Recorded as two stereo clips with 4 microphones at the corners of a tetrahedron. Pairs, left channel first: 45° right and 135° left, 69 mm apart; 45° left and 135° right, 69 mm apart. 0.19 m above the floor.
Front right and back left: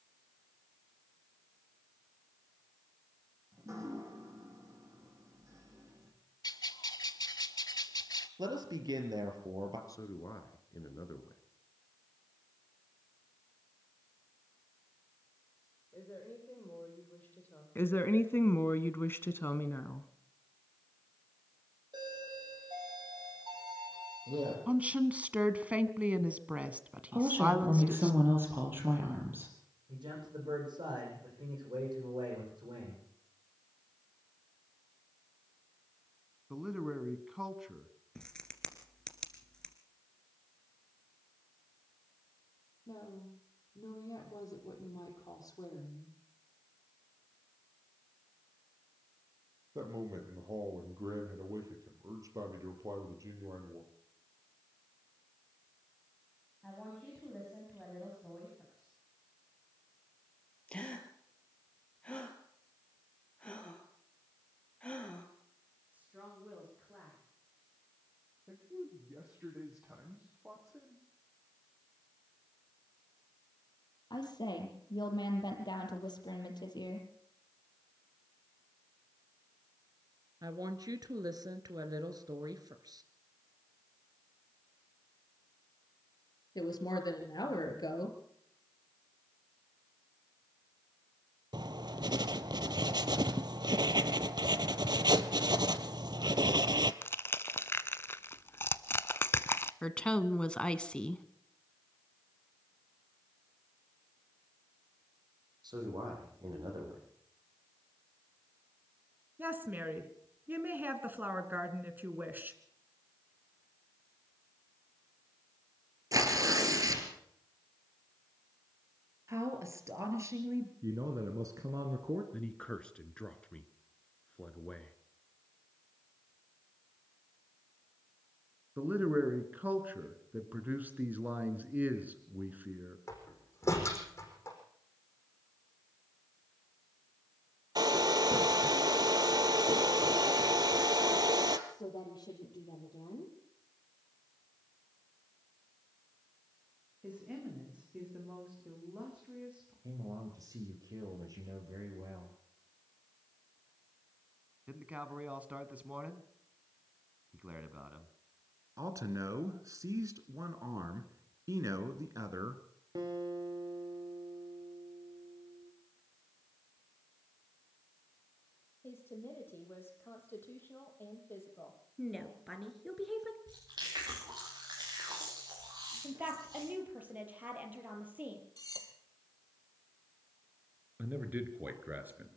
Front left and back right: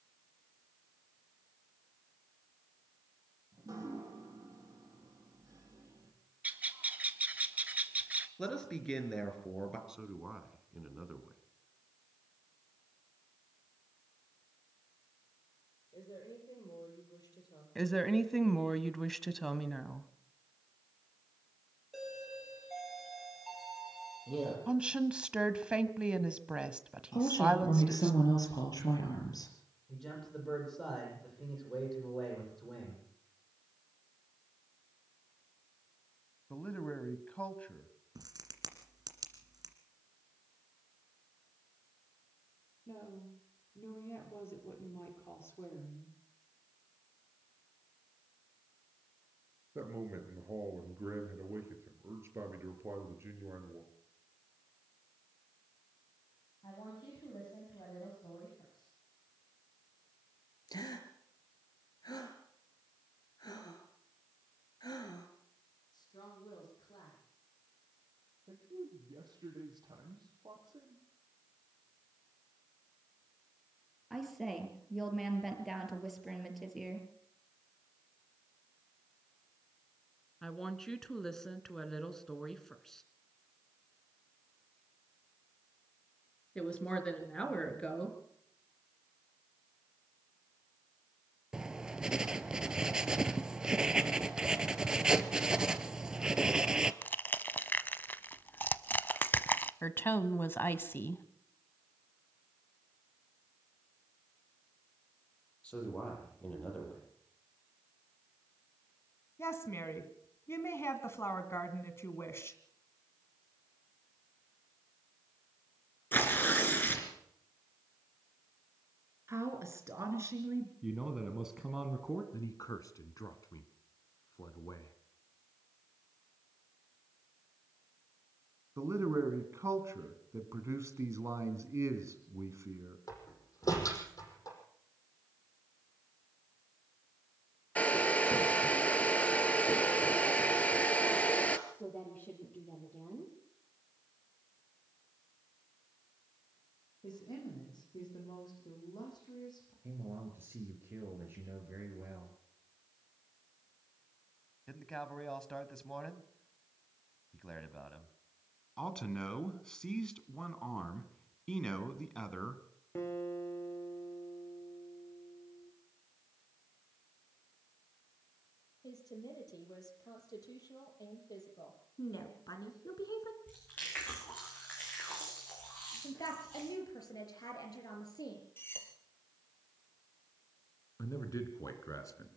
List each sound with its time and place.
3.5 s dripping: 175° right, 7 m
6.4 s a bird: 65° right, 0.8 m
8.4 s a man speaking: 125° left, 4 m
9.9 s a man speaking: 55° right, 2.5 m
15.9 s a woman speaking: 20° left, 6.5 m
17.8 s a woman speaking: 40° right, 1.2 m
21.9 s a doorbell: 135° left, 7.5 m
24.7 s a woman speaking: 170° left, 1.1 m
27.1 s a woman speaking: 75° left, 5 m
29.9 s a man speaking: 130° left, 9.5 m
36.5 s a man speaking: 70° left, 1.4 m
38.1 s a crack: 125° right, 2.0 m
42.9 s a woman speaking: 10° right, 5.5 m
49.8 s a man speaking: 170° left, 3.5 m
56.6 s a woman speaking: 45° left, 9 m
60.7 s a gasp: 30° left, 3.5 m
65.9 s a woman speaking: 65° left, 7.5 m
68.5 s a man speaking: 155° right, 5.5 m
74.1 s a woman speaking: 45° right, 5 m
80.4 s a woman speaking: 130° left, 2 m
86.5 s a woman speaking: 30° right, 3.5 m
91.5 s writing: 145° left, 0.8 m
97.0 s crushing: 5° right, 0.6 m
99.8 s a woman speaking: 20° left, 1.2 m
105.6 s a man speaking: 120° left, 8 m
109.4 s a woman speaking: 85° left, 2.5 m
116.1 s tearing paper: 105° left, 3.5 m
119.3 s a woman speaking: straight behind, 3.5 m
120.8 s a man speaking: 145° left, 1.7 m
122.3 s a man speaking: 30° left, 1.7 m
128.8 s a man speaking: 165° right, 2.5 m
133.1 s a door slam: 5° left, 5.5 m
137.8 s a hair dryer: 115° left, 1.4 m
141.7 s a woman speaking: 25° right, 4.5 m
147.0 s a woman speaking: 65° left, 9.5 m
149.8 s a man speaking: 170° left, 3.5 m
154.7 s a man speaking: 115° left, 1.4 m
158.8 s a man speaking: 125° left, 1.9 m
162.9 s a guitar: 105° left, 3 m
168.8 s a woman speaking: 15° left, 5.5 m
172.0 s a woman speaking: 45° left, 3 m
173.5 s chewing: 110° left, 8.5 m
176.0 s a woman speaking: 70° left, 5 m
178.6 s cutlery clinking: 10° right, 2.5 m
181.0 s a man speaking: 75° left, 2.5 m